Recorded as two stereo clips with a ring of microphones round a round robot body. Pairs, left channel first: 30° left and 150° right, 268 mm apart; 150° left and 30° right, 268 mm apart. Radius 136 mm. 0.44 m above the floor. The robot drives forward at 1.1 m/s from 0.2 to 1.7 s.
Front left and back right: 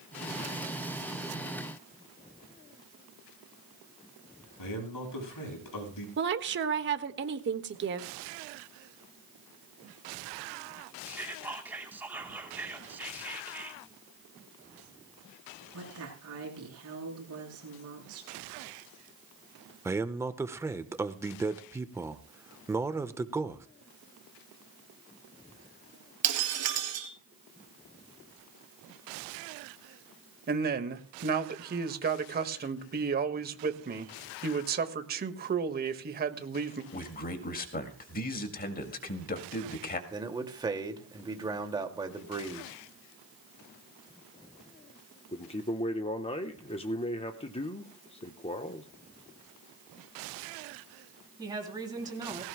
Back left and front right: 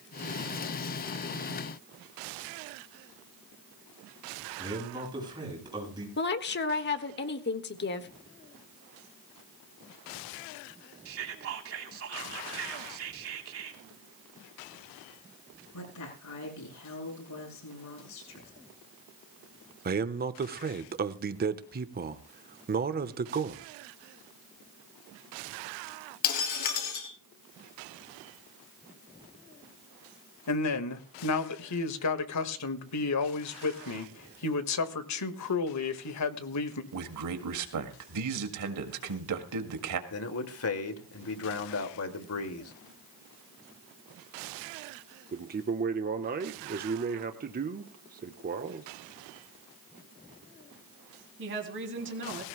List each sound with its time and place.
4.6 s a man speaking: 45° left, 9 m
6.2 s a woman speaking: 175° right, 1.3 m
11.1 s whispering: 65° right, 3 m
15.7 s a woman speaking: 175° left, 8.5 m
19.9 s a man speaking: 75° right, 1.0 m
26.2 s breaking glass: 175° left, 3 m
30.5 s a man speaking: 155° left, 1.6 m
36.9 s a man speaking: 25° right, 2 m
40.1 s a man speaking: 140° left, 1.7 m
45.3 s a man speaking: 20° right, 0.9 m
51.4 s a woman speaking: 75° right, 2.5 m